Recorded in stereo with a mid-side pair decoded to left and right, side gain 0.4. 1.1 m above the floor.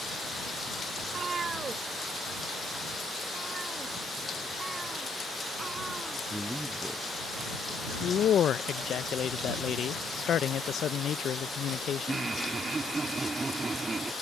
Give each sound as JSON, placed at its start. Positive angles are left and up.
{"t": 1.0, "sound": "a cat meowing", "azimuth_deg": -45}
{"t": 6.3, "sound": "a man speaking", "azimuth_deg": 5}
{"t": 8.0, "sound": "a man speaking", "azimuth_deg": 70}
{"t": 12.1, "sound": "laughter", "azimuth_deg": -25}